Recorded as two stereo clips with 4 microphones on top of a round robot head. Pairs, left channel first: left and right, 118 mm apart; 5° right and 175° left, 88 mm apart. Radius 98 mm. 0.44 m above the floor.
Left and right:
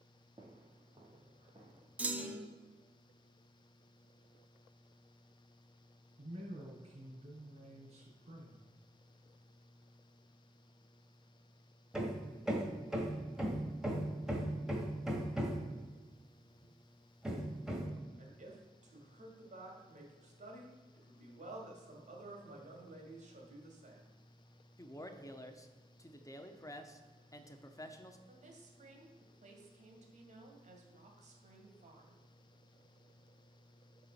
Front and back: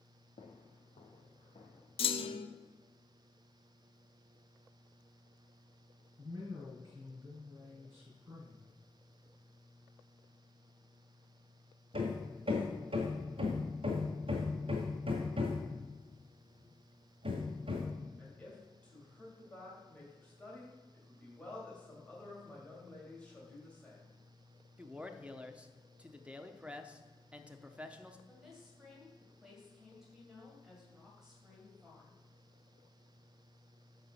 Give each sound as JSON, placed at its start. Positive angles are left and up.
{"t": 0.4, "sound": "footsteps", "azimuth_deg": -25, "distance_m": 1.2}
{"t": 2.0, "sound": "a clunk", "azimuth_deg": -10, "distance_m": 0.7}
{"t": 6.2, "sound": "a man speaking", "azimuth_deg": -115, "distance_m": 4.5}
{"t": 11.9, "sound": "hammering", "azimuth_deg": -175, "distance_m": 1.7}
{"t": 18.2, "sound": "a woman speaking", "azimuth_deg": -85, "distance_m": 2.5}
{"t": 24.8, "sound": "a man speaking", "azimuth_deg": 110, "distance_m": 0.8}
{"t": 28.3, "sound": "a woman speaking", "azimuth_deg": -100, "distance_m": 2.5}